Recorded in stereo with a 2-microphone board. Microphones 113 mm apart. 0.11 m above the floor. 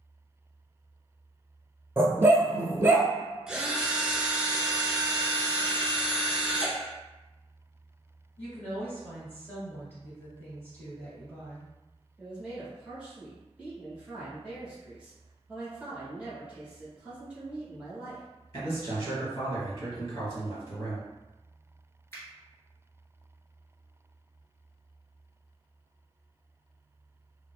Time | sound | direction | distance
2.0 | a dog barking | 20° right (ahead or behind) | 0.6 m
3.5 | a drill | 5° right (ahead or behind) | 0.6 m
8.4 | a woman speaking | 15° left (ahead or behind) | 1.3 m
12.2 | a man speaking | 10° right (ahead or behind) | 1.4 m
18.5 | a man speaking | 35° left (ahead or behind) | 1.9 m
22.1 | a finger snap | 20° left (ahead or behind) | 1.1 m